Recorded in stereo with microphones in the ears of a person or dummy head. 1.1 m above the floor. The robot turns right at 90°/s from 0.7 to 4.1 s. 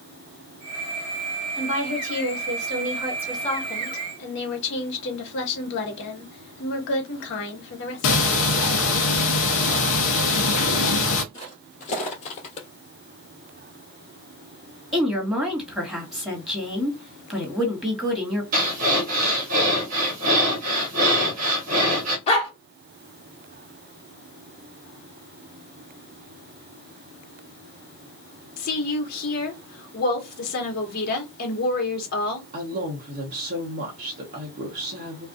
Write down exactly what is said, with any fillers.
And by her tears their stony hearts were softened, and they were changed into flesh and blood again, and were good and kind for the rest of them. In your mind, perhaps, said Jane, but it wouldn't be good in your... See you here, Wulf, the son of Ovida, and warriors all? I long for them so much that I grow sad with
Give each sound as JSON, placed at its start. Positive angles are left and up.
{"t": 1.6, "sound": "a woman speaking", "azimuth_deg": -155, "distance_m": 1.2}
{"t": 8.0, "sound": "ticking", "side_deg": 75, "distance_m": 0.6}
{"t": 11.3, "sound": "footsteps", "side_deg": 45, "distance_m": 1.5}
{"t": 14.9, "sound": "a woman speaking", "side_deg": 0, "distance_m": 1.6}
{"t": 18.5, "sound": "breathing", "side_deg": -40, "distance_m": 1.0}
{"t": 22.3, "sound": "a dog barking", "side_deg": 40, "distance_m": 1.2}
{"t": 28.6, "sound": "a woman speaking", "side_deg": 55, "distance_m": 1.2}
{"t": 32.5, "sound": "a man speaking", "side_deg": -40, "distance_m": 0.6}